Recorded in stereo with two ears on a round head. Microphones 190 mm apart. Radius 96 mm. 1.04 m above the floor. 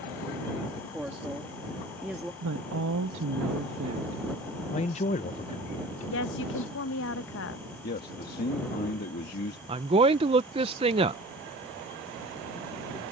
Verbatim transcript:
Poor soul. He is but all to no effect. I enjoyed all the company. Yes, you can pour me out a cup. Yes, the same kind that was used. I'm going to look this thing up.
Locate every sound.
0.9 s a woman speaking: 5° right (ahead or behind)
2.4 s a woman speaking: 70° right (ahead or behind)
4.7 s a man speaking: 30° left (ahead or behind)
6.1 s a woman speaking: 55° left (ahead or behind)
7.8 s a man speaking: 45° left (ahead or behind)
9.7 s a woman speaking: 25° right (ahead or behind)